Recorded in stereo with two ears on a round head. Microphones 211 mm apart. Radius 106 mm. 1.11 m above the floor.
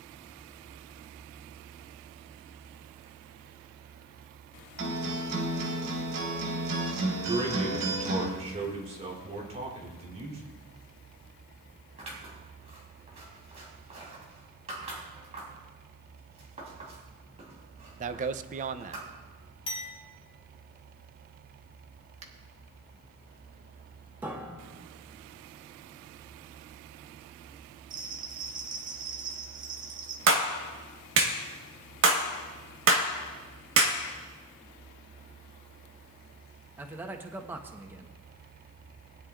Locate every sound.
4.8 s a guitar: 80° right, 3.5 m
7.3 s a man speaking: 30° right (ahead or behind), 3.5 m
12.0 s scissors: 30° right (ahead or behind), 3.5 m
18.0 s a man speaking: 30° right (ahead or behind), 0.6 m
19.7 s a clink: 25° left (ahead or behind), 3 m
22.2 s a finger snap: 30° right (ahead or behind), 1.5 m
24.2 s a piano: 5° right (ahead or behind), 1.2 m
27.9 s a bell: 20° right (ahead or behind), 1.1 m
30.3 s a clap: 60° right (ahead or behind), 1.4 m
36.8 s a man speaking: 10° right (ahead or behind), 1.0 m